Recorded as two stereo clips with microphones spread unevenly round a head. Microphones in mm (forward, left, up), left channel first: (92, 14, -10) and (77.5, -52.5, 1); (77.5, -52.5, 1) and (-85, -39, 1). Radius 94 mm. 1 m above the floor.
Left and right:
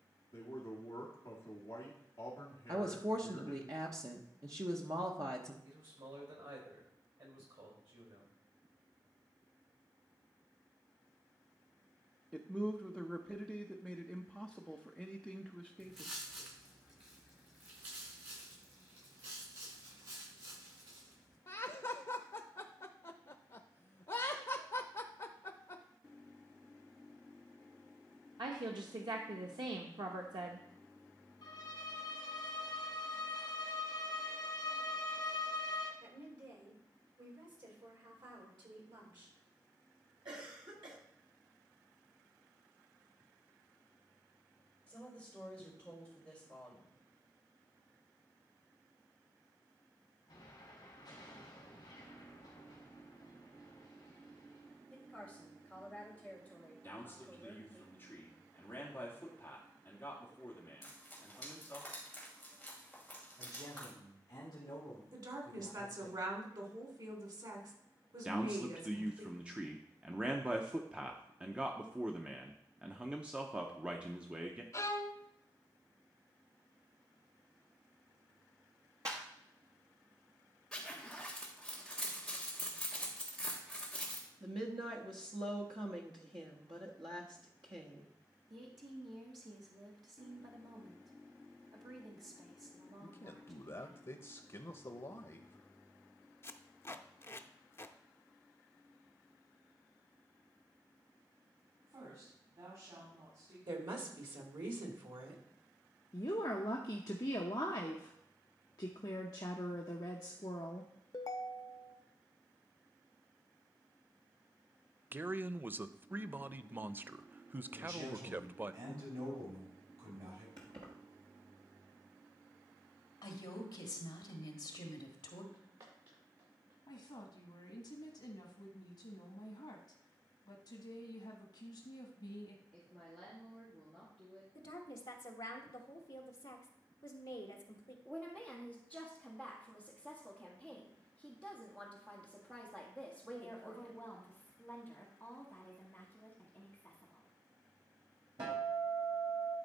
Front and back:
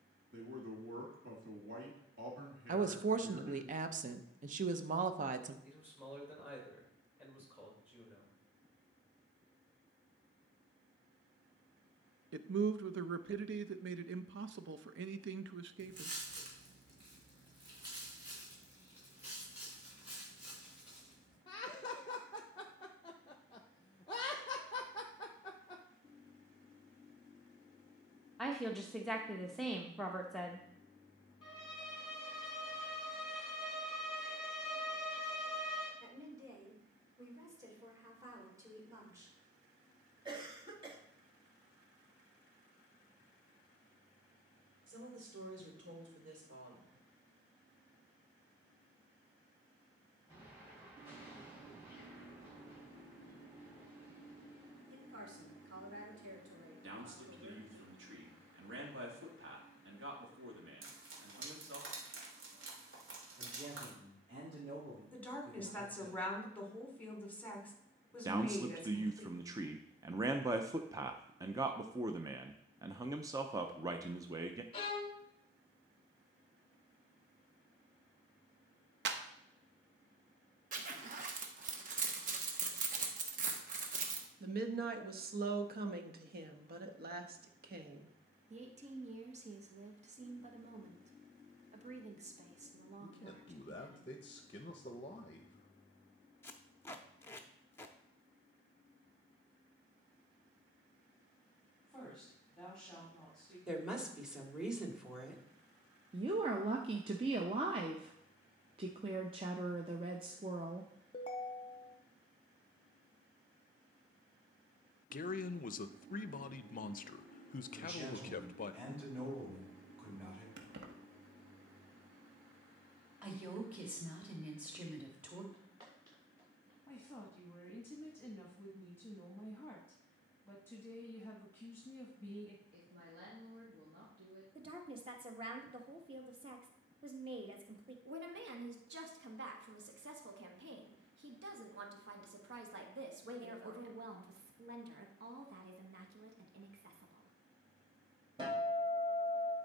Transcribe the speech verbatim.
They were the work of the white auburn-haired... I was fortunately absent, and she was mollified to... He was smaller than either, and was called Juno. It moved with a rapidity that made it impossible for anything to escape it. I feel just exactly the same, Robert said. At midday, we rested for a half hour to eat lunch. Some of the stories were told for this volume. In Carson, Colorado Territory, Down slipped the youth from the tree and ran by a footpath and got before the man and hung himself. A gentleman and a noble. The darkness that surrounded the whole field of sex was Down slipped the youth from the tree and ran by a footpath and got before the man and hung himself up right in his way again. The midnight was slow coming to him, but at last it came. The eighteen years he has lived seem but a moment, a breathing space in the long You can't do that. They'd skin us alive. First, thou shalt not stoop. There must be some reason for it. You are lucky to be alive, declared Chatterer the Red Squirrel. Geryon was a three-bodied monster whose cattle were kept by... And a nobleman could not have... A yoke is not an instrument of torture. I thought you were intimate enough with me to know my heart. But today you have accused me of being... If my landlord will not do it... The darkness that surrounded the whole field of sex was made as complete. When a man has just come back from a successful campaign, he doesn't want to find a surprise like this waiting for him. Overwhelmed with splendor of all that is immaculate and inaccessible.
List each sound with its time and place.
0.3 s a man speaking: 140° left, 1.8 m
2.7 s a woman speaking: 160° right, 0.7 m
5.7 s a man speaking: 105° right, 4.5 m
12.3 s a man speaking: 170° left, 0.6 m
15.8 s footsteps: 155° right, 2.5 m; by 21.4 s 100° right, 7 m
21.5 s laughter: 60° left, 0.6 m
28.4 s a woman speaking: 95° right, 0.8 m
31.4 s a violin: 85° left, 2 m
36.0 s a woman speaking: 115° right, 4 m
40.2 s a cough: 125° right, 2 m
44.9 s a woman speaking: straight behind, 3 m
50.3 s an explosion: 95° left, 2.5 m
54.9 s a woman speaking: 175° left, 3 m
56.8 s a man speaking: 155° left, 2 m
60.8 s frying: 165° left, 2.5 m
63.4 s a man speaking: 115° left, 2.5 m
65.1 s a woman speaking: 85° right, 3 m
68.2 s a man speaking: 175° right, 0.5 m
74.7 s a violin: 50° left, 0.8 m
79.0 s a clap: 175° right, 0.9 m
80.7 s a zipper: 160° left, 1.1 m
84.4 s a woman speaking: 155° right, 1.1 m
88.5 s a woman speaking: 145° right, 1.3 m
93.0 s a man speaking: 50° left, 0.6 m
96.4 s tape being pulled: 60° left, 0.5 m
101.8 s a woman speaking: 90° right, 3 m
103.7 s a woman speaking: 100° right, 2 m
106.1 s a woman speaking: 115° left, 0.5 m
111.1 s a ringtone: 50° left, 0.5 m
115.1 s a man speaking: 35° right, 0.6 m
117.7 s a man speaking: 105° right, 5 m
120.6 s keys jangling: 170° right, 1.1 m
123.2 s a woman speaking: 95° left, 1.5 m
125.5 s footsteps: 120° right, 5 m; by 126.8 s 110° right, 6.5 m
126.9 s a woman speaking: 75° left, 1.2 m
132.7 s a woman speaking: 160° right, 2 m
134.6 s a woman speaking: 110° left, 1.1 m
138.1 s a woman speaking: 175° left, 1.5 m
143.4 s a woman speaking: 145° left, 1.2 m
148.4 s a guitar: 125° right, 3 m